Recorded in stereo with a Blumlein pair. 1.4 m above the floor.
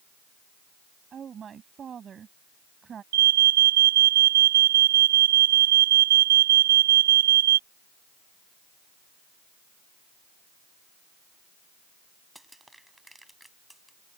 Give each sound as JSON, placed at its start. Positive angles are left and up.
{"t": 1.1, "sound": "a woman speaking", "azimuth_deg": -25}
{"t": 3.1, "sound": "an alarm", "azimuth_deg": -60}
{"t": 12.3, "sound": "crushing", "azimuth_deg": -5}